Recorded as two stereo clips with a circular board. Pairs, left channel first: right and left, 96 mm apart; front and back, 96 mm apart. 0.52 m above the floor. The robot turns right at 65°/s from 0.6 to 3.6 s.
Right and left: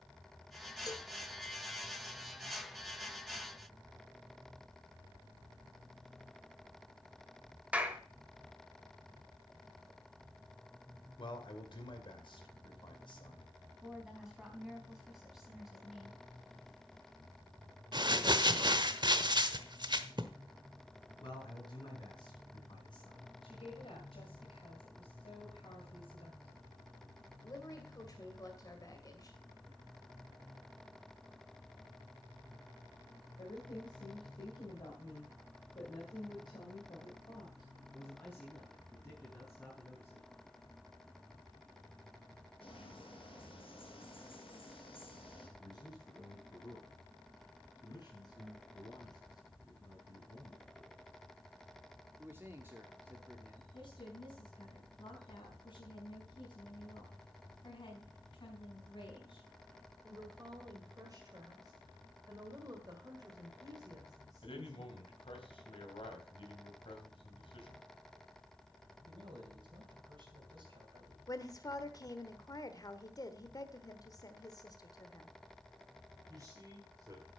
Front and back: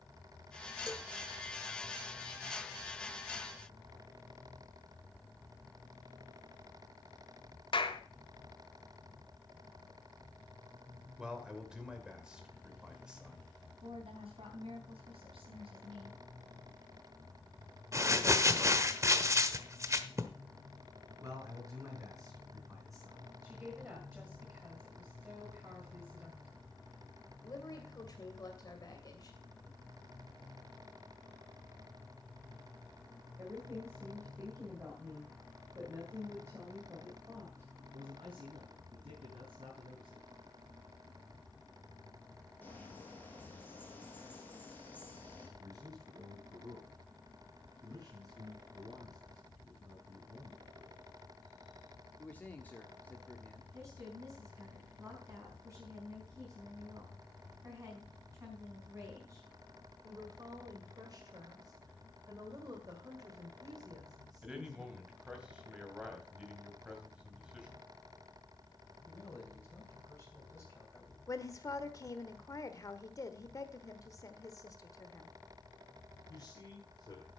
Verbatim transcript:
Well, I will do my best, replied the sun. The Lord that has wrought miracles for such sons as we. Well, I will do my best, replied the sun. She gave it up just because it was so powerfully seductive. The liveried coachman collected our baggage. Everything seemed thinking about me, but nothing would tell me what it thought. It was an icy night, but Dick did not stop to notice it. Resist all corrupt. Galatians think the wisest would not be only corrupt. You were saying, sir, said Ferdinand. There stood Missus Pepper, locked out, for she had no key to the new lock, her head trembling with rage. We were following fresh tracks, and a little of the hunter's enthusiasm. At any moment, crisis may arrive, needing your presence and decision. Really, it's not the personal discount I would... When his father came and inquired how he did, he begged of him to send his sister to him. You see, said the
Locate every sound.
0.9 s a cowbell: 135° right, 0.8 m; by 1.1 s 125° right, 0.8 m
7.7 s a clap: 15° left, 1.3 m
11.2 s a man speaking: 100° right, 2.5 m
13.8 s a woman speaking: 175° left, 4.5 m
17.9 s crumpling: 125° left, 0.9 m
21.2 s a man speaking: 125° right, 5 m
23.4 s a woman speaking: 110° right, 7 m
27.4 s a woman speaking: 45° right, 2.5 m
33.4 s a woman speaking: 120° right, 3 m
37.9 s a man speaking: 160° right, 5.5 m
42.6 s a bird: 70° right, 3.5 m
45.6 s a man speaking: 130° right, 5 m
52.2 s a man speaking: 55° left, 1.1 m
53.7 s a woman speaking: 125° right, 5 m
60.0 s a woman speaking: 135° left, 2 m
64.4 s a man speaking: 100° right, 3 m
69.1 s a man speaking: 65° left, 3 m
71.3 s a woman speaking: 45° right, 1.3 m
76.3 s a man speaking: 45° left, 2.5 m